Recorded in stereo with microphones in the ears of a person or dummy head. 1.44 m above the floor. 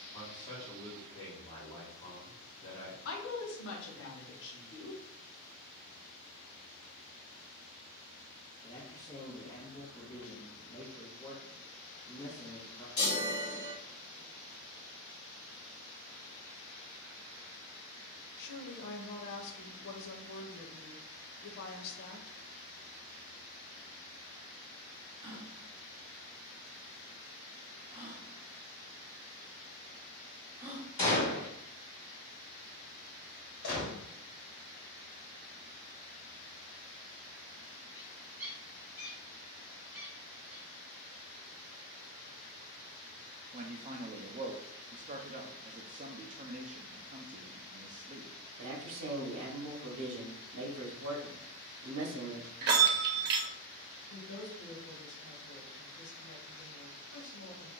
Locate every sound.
0.1 s a man speaking: 25° left (ahead or behind), 1.7 m
3.0 s a woman speaking: 70° left (ahead or behind), 0.9 m
8.6 s a man speaking: 30° left (ahead or behind), 0.9 m
13.0 s a chime: 40° left (ahead or behind), 1.8 m
18.4 s a woman speaking: 55° left (ahead or behind), 0.7 m
25.2 s a gasp: 10° right (ahead or behind), 1.7 m
31.0 s a gunshot: 40° left (ahead or behind), 1.6 m
33.6 s a gunshot: 60° left (ahead or behind), 1.3 m
37.9 s a bird: 10° right (ahead or behind), 1.7 m
43.5 s a man speaking: 35° right (ahead or behind), 0.5 m
48.6 s a man speaking: 75° right (ahead or behind), 0.8 m
52.6 s a bell: 60° right (ahead or behind), 0.6 m
54.1 s a woman speaking: 70° left (ahead or behind), 1.3 m